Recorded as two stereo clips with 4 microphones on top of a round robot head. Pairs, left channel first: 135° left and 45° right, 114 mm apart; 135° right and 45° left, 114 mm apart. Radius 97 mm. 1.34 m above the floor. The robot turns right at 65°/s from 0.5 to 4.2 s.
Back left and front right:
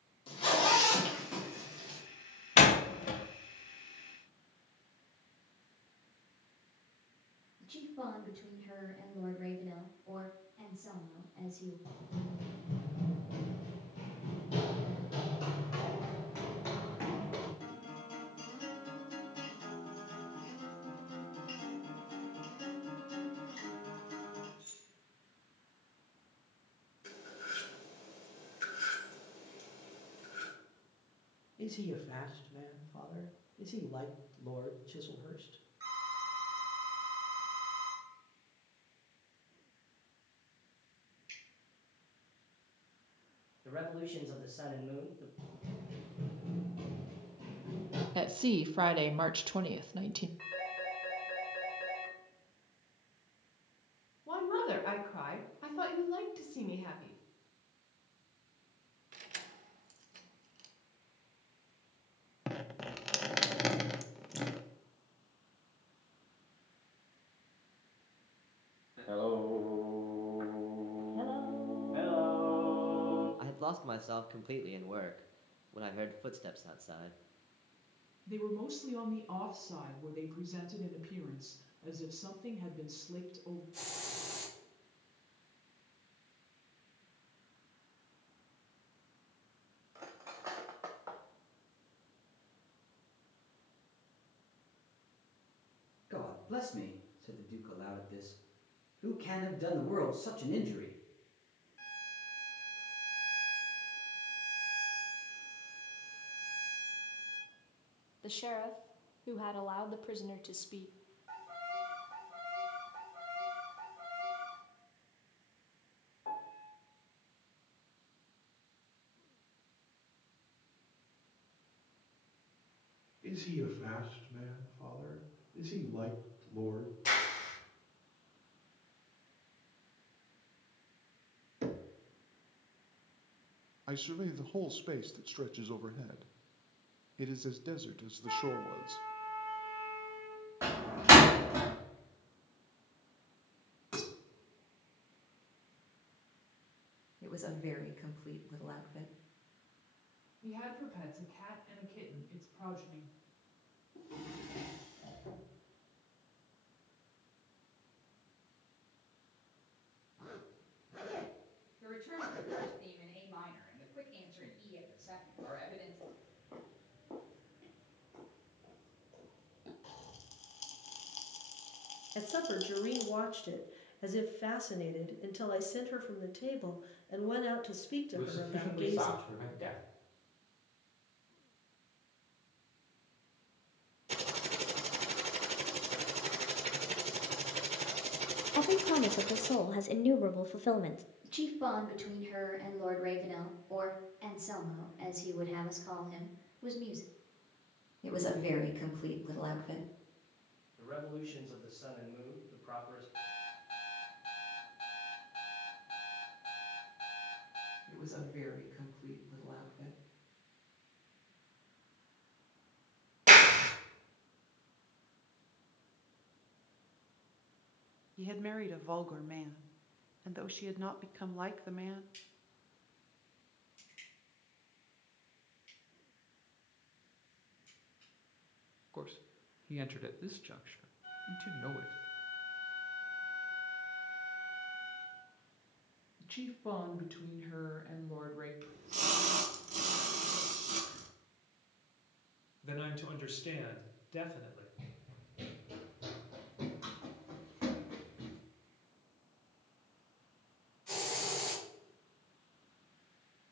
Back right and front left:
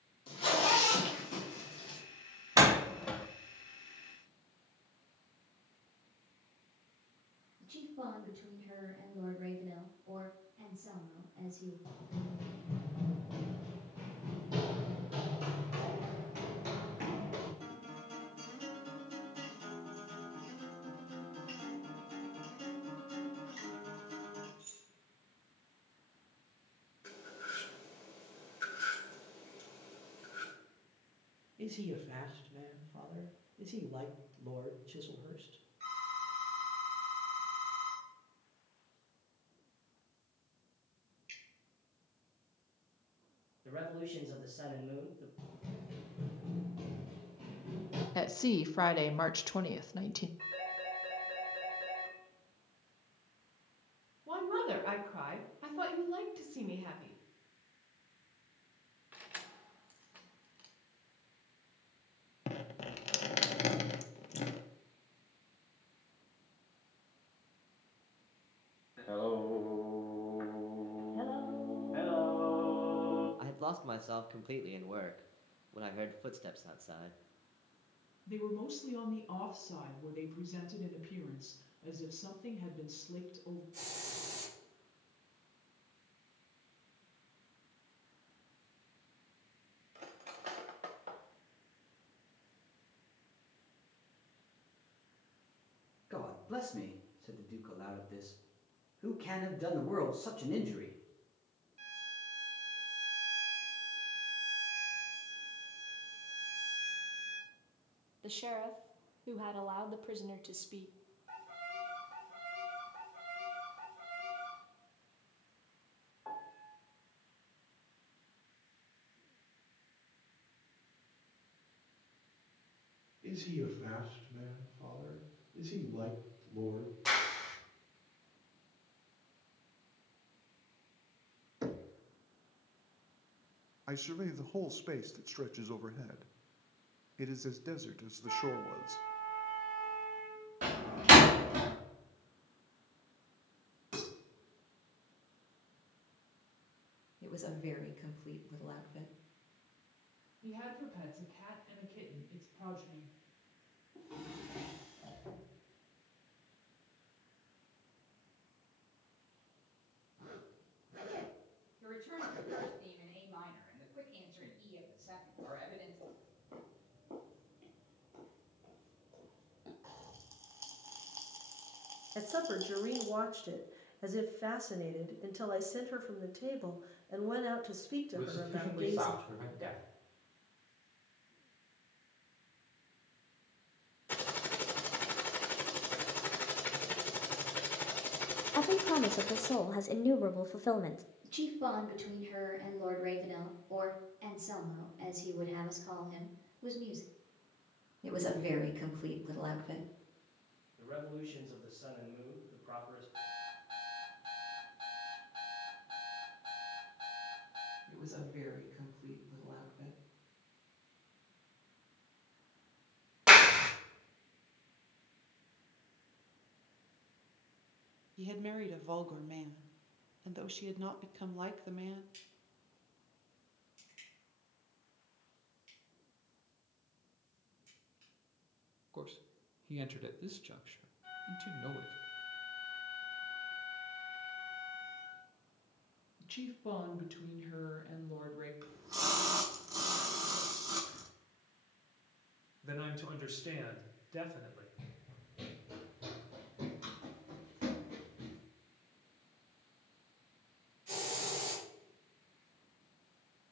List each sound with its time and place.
0.3 s a zipper: straight behind, 2 m; by 2.0 s 85° right, 2 m
2.6 s a door slam: 105° left, 0.6 m; by 3.3 s 155° left, 0.6 m
7.6 s a woman speaking: 45° left, 4 m
11.8 s running footsteps: 170° left, 2.5 m; by 17.5 s 60° left, 4 m
17.6 s a guitar: 85° left, 3 m
24.6 s keys jangling: 10° left, 3.5 m
27.0 s cutlery clinking: 150° left, 3 m
31.6 s a man speaking: 80° left, 1.2 m
35.8 s a phone ringing: 15° left, 4.5 m
41.3 s dripping: 10° left, 3.5 m
43.6 s a man speaking: 30° left, 1.6 m
45.4 s running footsteps: 55° right, 1.6 m; by 48.0 s 25° left, 1.8 m
48.1 s a woman speaking: 85° right, 0.6 m
50.4 s a phone ringing: 50° left, 4.5 m
54.3 s a woman speaking: 85° left, 1.9 m
59.1 s keys jangling: 35° right, 0.5 m
62.5 s dripping: 135° right, 0.7 m
69.0 s singing: 75° right, 0.9 m
73.4 s a man speaking: straight ahead, 0.5 m
78.3 s a woman speaking: 115° right, 1.8 m
83.7 s a hiss: 40° left, 3.5 m
90.0 s cutlery clinking: 20° left, 0.6 m
96.1 s a man speaking: 140° left, 1.6 m
101.8 s a violin: 65° left, 1.4 m
108.2 s a woman speaking: 85° left, 0.7 m
111.3 s a violin: 20° left, 1.5 m
116.2 s a piano: 135° left, 1.8 m
123.2 s a man speaking: 30° left, 4.5 m
127.0 s a clap: 135° left, 1.8 m
131.6 s knocking: 15° right, 0.7 m
133.9 s a man speaking: 15° right, 0.6 m
138.2 s a flute: 40° left, 1.7 m
140.6 s a door slam: 25° left, 1.7 m
143.9 s dishes clattering: 50° left, 4 m
147.2 s a woman speaking: 155° right, 1.1 m
150.4 s a woman speaking: 50° left, 4 m
153.9 s a drawer: 125° left, 1.9 m
160.2 s a zipper: 45° left, 0.8 m
161.8 s a woman speaking: 55° left, 3.5 m
165.0 s footsteps: 40° left, 4 m; by 169.7 s 15° right, 1.8 m
169.8 s a pop: 110° left, 0.8 m
172.2 s a woman speaking: 110° left, 1.1 m
178.2 s a man speaking: 95° left, 1.8 m
184.1 s typing on a keyboard: 65° right, 1.0 m
188.6 s a woman speaking: 160° left, 0.6 m
191.2 s a woman speaking: 35° left, 3.5 m
198.0 s a woman speaking: 90° left, 2 m
200.8 s a man speaking: 50° left, 3 m
203.1 s an alarm clock: 95° left, 1.5 m
207.9 s a woman speaking: 55° left, 2.5 m
213.3 s a clap: 35° right, 0.5 m
218.2 s a woman speaking: 30° left, 0.7 m
222.1 s a crack: 60° left, 4 m
228.9 s a man speaking: 30° left, 0.8 m
231.0 s a flute: 150° left, 2.5 m
236.2 s a woman speaking: 150° right, 1.5 m
238.6 s a splash: 20° right, 1.0 m
242.6 s a man speaking: 100° left, 1.8 m
244.8 s running footsteps: 95° right, 1.7 m; by 248.4 s 30° left, 5 m
250.9 s a hiss: 50° left, 4 m